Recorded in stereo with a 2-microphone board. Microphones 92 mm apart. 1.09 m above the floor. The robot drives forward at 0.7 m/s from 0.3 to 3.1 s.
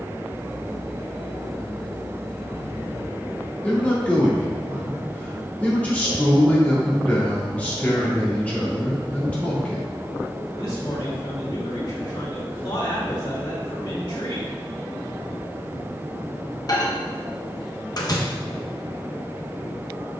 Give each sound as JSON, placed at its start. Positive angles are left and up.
{"t": 3.6, "sound": "a man speaking", "side_deg": 15, "distance_m": 2.0}
{"t": 10.6, "sound": "a man speaking", "side_deg": 70, "distance_m": 2.5}
{"t": 16.7, "sound": "a microwave", "side_deg": 45, "distance_m": 0.9}